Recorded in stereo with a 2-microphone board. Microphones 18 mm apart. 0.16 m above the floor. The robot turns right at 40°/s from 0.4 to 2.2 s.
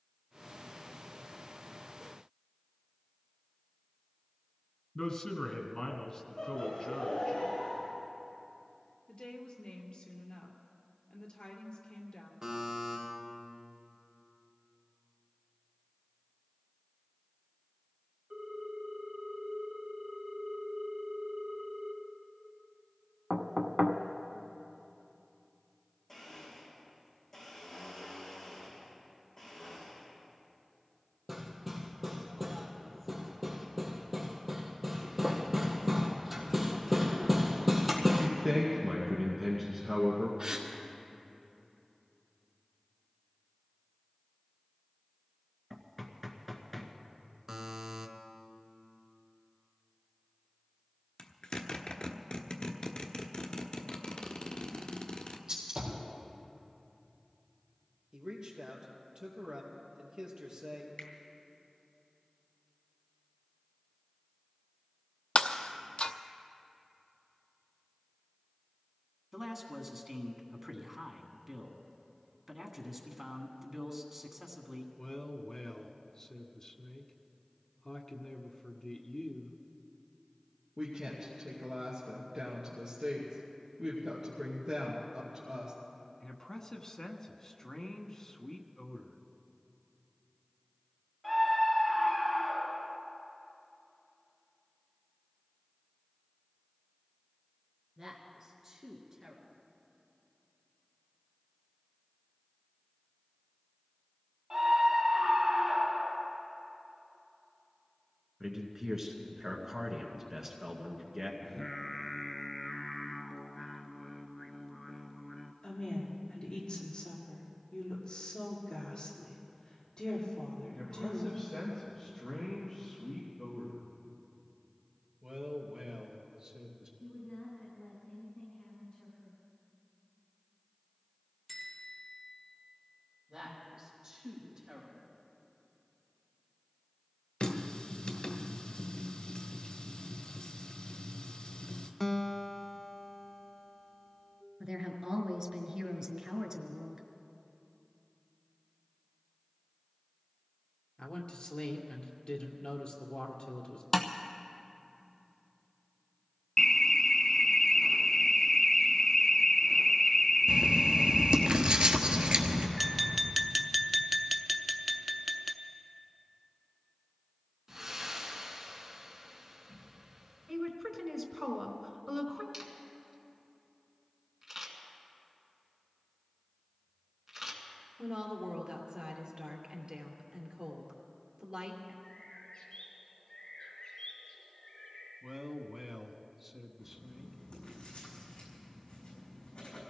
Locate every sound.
5.0 s a man speaking: 40° left (ahead or behind), 1.9 m
6.4 s laughter: 60° left (ahead or behind), 5 m
9.1 s a woman speaking: 55° left (ahead or behind), 2.5 m
12.4 s a buzzer: 30° right (ahead or behind), 7 m
18.3 s a ringtone: 75° right (ahead or behind), 4.5 m
23.3 s knocking: 15° right (ahead or behind), 1.0 m
26.1 s a blender: 15° left (ahead or behind), 6 m
31.3 s hammering: 15° right (ahead or behind), 1.8 m
38.1 s a man speaking: 15° right (ahead or behind), 2 m
40.4 s a gasp: 45° right (ahead or behind), 2.5 m
45.7 s knocking: centre (ahead or behind), 1.8 m
47.5 s a buzzer: 30° right (ahead or behind), 1.4 m
51.2 s a zipper: 60° left (ahead or behind), 1.1 m
55.5 s a gunshot: 50° right (ahead or behind), 5 m
58.1 s a man speaking: 55° right (ahead or behind), 3 m
61.0 s a finger snap: 65° left (ahead or behind), 3 m
65.3 s breaking glass: 85° left, 0.8 m
69.3 s a man speaking: 20° right (ahead or behind), 1.6 m
75.0 s a man speaking: 30° left (ahead or behind), 1.3 m
80.8 s a woman speaking: 45° right (ahead or behind), 2.5 m
86.2 s a man speaking: 30° left (ahead or behind), 1.2 m
91.2 s a scream: centre (ahead or behind), 2.5 m
98.0 s a woman speaking: 35° right (ahead or behind), 2.0 m
104.5 s a scream: 45° right (ahead or behind), 4.5 m
108.4 s a man speaking: 30° right (ahead or behind), 2 m
111.4 s singing: 5° left (ahead or behind), 0.9 m
115.6 s a woman speaking: 45° left (ahead or behind), 7 m
120.7 s a man speaking: 20° left (ahead or behind), 4 m
125.2 s a man speaking: 55° right (ahead or behind), 3 m
127.0 s a woman speaking: 70° left (ahead or behind), 6.5 m
131.5 s a bell: 5° right (ahead or behind), 5.5 m
133.3 s a woman speaking: 45° right (ahead or behind), 6 m
137.4 s a running tap: 60° left (ahead or behind), 1.6 m
142.0 s a guitar: 20° left (ahead or behind), 0.5 m
144.6 s a woman speaking: 35° right (ahead or behind), 1.8 m
151.0 s a man speaking: 55° left (ahead or behind), 2.5 m
153.9 s tapping: 10° left (ahead or behind), 1.1 m
156.6 s an alarm: 35° left (ahead or behind), 1.0 m
160.5 s writing: 65° right (ahead or behind), 1.2 m
162.8 s tapping: 10° right (ahead or behind), 0.6 m
167.7 s breathing: 35° right (ahead or behind), 2 m
170.5 s a woman speaking: 15° right (ahead or behind), 1.5 m
172.5 s a camera shutter: 30° right (ahead or behind), 2 m
178.0 s a woman speaking: 60° right (ahead or behind), 2.5 m
182.0 s a bird: 70° left (ahead or behind), 5 m
185.2 s a man speaking: 25° right (ahead or behind), 1.1 m
186.8 s writing: 70° left (ahead or behind), 6.5 m